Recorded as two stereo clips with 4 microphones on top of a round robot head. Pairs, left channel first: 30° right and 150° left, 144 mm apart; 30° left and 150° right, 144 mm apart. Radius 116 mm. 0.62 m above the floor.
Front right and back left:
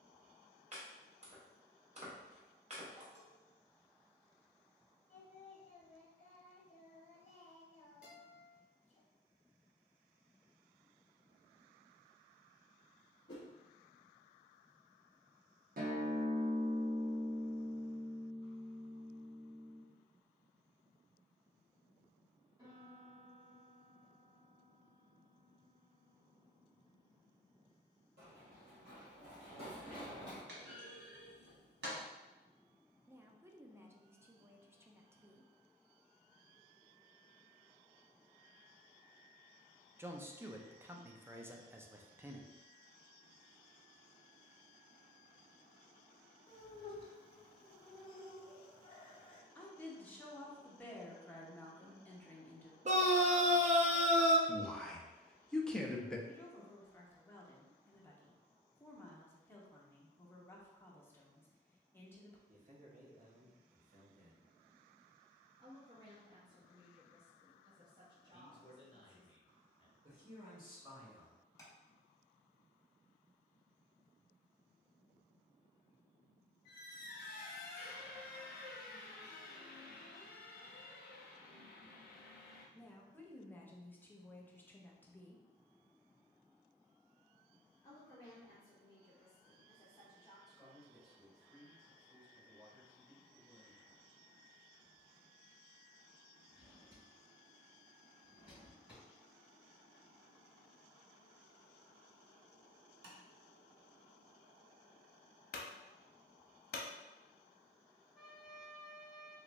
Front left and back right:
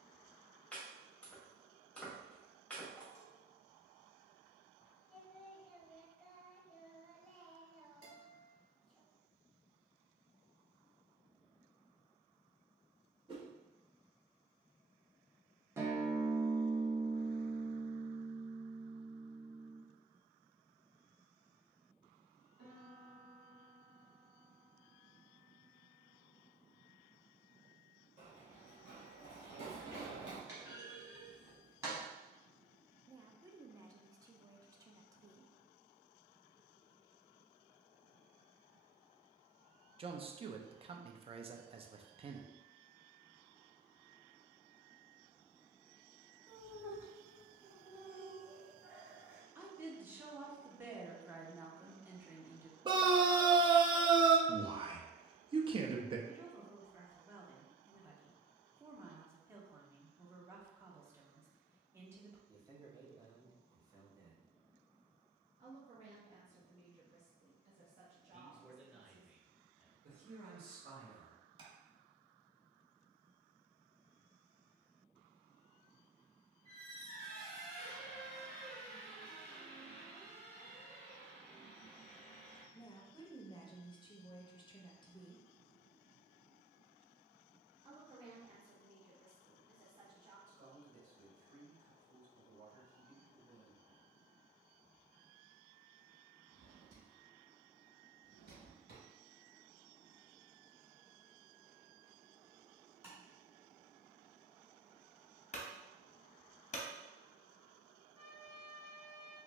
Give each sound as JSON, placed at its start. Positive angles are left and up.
{"t": 0.7, "sound": "chopping", "azimuth_deg": 115, "distance_m": 1.4}
{"t": 3.1, "sound": "a bell", "azimuth_deg": 140, "distance_m": 1.4}
{"t": 5.1, "sound": "singing", "azimuth_deg": -55, "distance_m": 1.2}
{"t": 8.0, "sound": "a guitar", "azimuth_deg": -130, "distance_m": 1.3}
{"t": 13.3, "sound": "a whoosh", "azimuth_deg": -90, "distance_m": 0.6}
{"t": 15.8, "sound": "a guitar", "azimuth_deg": 140, "distance_m": 1.0}
{"t": 22.6, "sound": "a piano", "azimuth_deg": -150, "distance_m": 1.7}
{"t": 28.2, "sound": "running footsteps", "azimuth_deg": 170, "distance_m": 1.4}
{"t": 30.5, "sound": "a clunk", "azimuth_deg": 140, "distance_m": 0.7}
{"t": 33.1, "sound": "a woman speaking", "azimuth_deg": -165, "distance_m": 0.6}
{"t": 40.0, "sound": "a man speaking", "azimuth_deg": -145, "distance_m": 0.6}
{"t": 46.5, "sound": "laughter", "azimuth_deg": -70, "distance_m": 1.3}
{"t": 49.5, "sound": "a woman speaking", "azimuth_deg": -95, "distance_m": 0.9}
{"t": 52.9, "sound": "a scream", "azimuth_deg": 165, "distance_m": 0.7}
{"t": 54.5, "sound": "a man speaking", "azimuth_deg": -115, "distance_m": 0.7}
{"t": 56.3, "sound": "a woman speaking", "azimuth_deg": -95, "distance_m": 1.0}
{"t": 62.5, "sound": "a man speaking", "azimuth_deg": 150, "distance_m": 1.1}
{"t": 65.6, "sound": "a woman speaking", "azimuth_deg": -160, "distance_m": 1.1}
{"t": 68.3, "sound": "a man speaking", "azimuth_deg": -65, "distance_m": 1.2}
{"t": 70.0, "sound": "a man speaking", "azimuth_deg": -160, "distance_m": 2.0}
{"t": 71.6, "sound": "tapping", "azimuth_deg": -95, "distance_m": 0.9}
{"t": 76.7, "sound": "a squeak", "azimuth_deg": -20, "distance_m": 0.7}
{"t": 82.8, "sound": "a woman speaking", "azimuth_deg": 35, "distance_m": 0.8}
{"t": 87.8, "sound": "a woman speaking", "azimuth_deg": -100, "distance_m": 1.3}
{"t": 90.5, "sound": "a man speaking", "azimuth_deg": -125, "distance_m": 1.5}
{"t": 96.5, "sound": "a drawer", "azimuth_deg": -130, "distance_m": 1.9}
{"t": 103.0, "sound": "tapping", "azimuth_deg": 135, "distance_m": 0.6}
{"t": 105.5, "sound": "a clunk", "azimuth_deg": -15, "distance_m": 0.6}
{"t": 108.2, "sound": "a trumpet", "azimuth_deg": -120, "distance_m": 1.4}